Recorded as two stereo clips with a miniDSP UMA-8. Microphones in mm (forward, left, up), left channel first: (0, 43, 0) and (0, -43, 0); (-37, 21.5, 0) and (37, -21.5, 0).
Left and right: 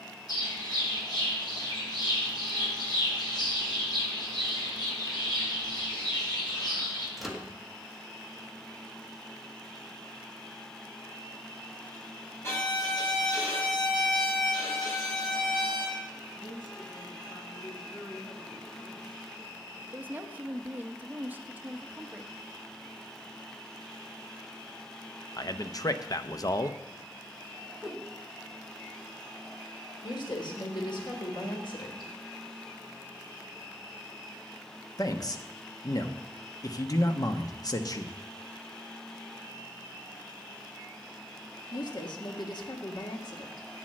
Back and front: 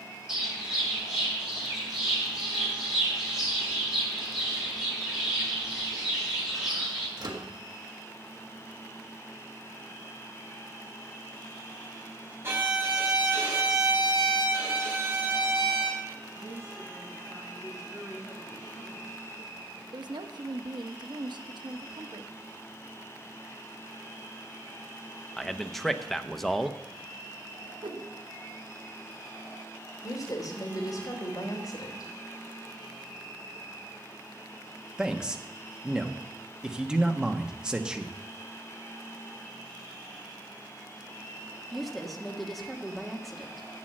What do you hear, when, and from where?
0.3 s a bird: 50° left, 7.5 m
7.2 s a microwave: straight ahead, 1.4 m
12.4 s a violin: 30° left, 4.5 m
16.4 s a woman speaking: 55° left, 5 m
19.9 s a woman speaking: 25° right, 0.9 m
25.4 s a man speaking: 60° left, 0.7 m
27.8 s a whoosh: 5° right, 1.2 m
30.0 s a woman speaking: 110° left, 3 m
35.0 s a man speaking: 50° left, 1.1 m
41.7 s a woman speaking: 60° left, 1.6 m